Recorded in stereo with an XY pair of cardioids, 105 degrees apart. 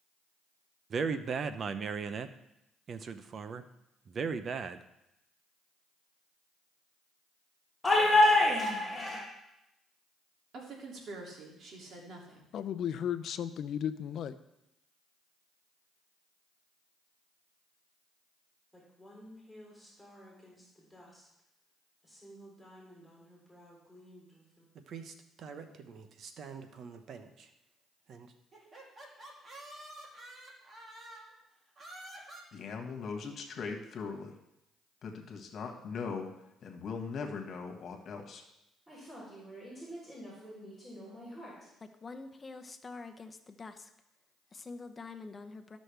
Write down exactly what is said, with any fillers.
"Very bad, my marionette," answered the farmer. "Very bad." "Are you ready?" Of the conspiracy, she said nothing. "Probably heard something you didn't like." Like one pale star against the dusk, a single diamond on her brow gleamed with the... The priest directed me to stand upon the bench, and... The animal knows its trade thoroughly, but it does not know and will never know aught else. I thought you were intimate enough with me to know my heart. Like one pale star against the dusk, a single diamond on her breast.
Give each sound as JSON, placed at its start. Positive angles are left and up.
{"t": 0.9, "sound": "a man speaking", "azimuth_deg": -45, "distance_m": 0.6}
{"t": 7.8, "sound": "a shout", "azimuth_deg": 15, "distance_m": 2.0}
{"t": 10.5, "sound": "a woman speaking", "azimuth_deg": -60, "distance_m": 2.5}
{"t": 12.5, "sound": "a man speaking", "azimuth_deg": 65, "distance_m": 0.5}
{"t": 18.7, "sound": "a woman speaking", "azimuth_deg": 0, "distance_m": 3.5}
{"t": 24.8, "sound": "a man speaking", "azimuth_deg": -60, "distance_m": 1.0}
{"t": 28.5, "sound": "laughter", "azimuth_deg": -40, "distance_m": 3.0}
{"t": 32.5, "sound": "a man speaking", "azimuth_deg": 55, "distance_m": 1.5}
{"t": 38.9, "sound": "a woman speaking", "azimuth_deg": -15, "distance_m": 4.0}
{"t": 41.8, "sound": "a woman speaking", "azimuth_deg": 25, "distance_m": 0.8}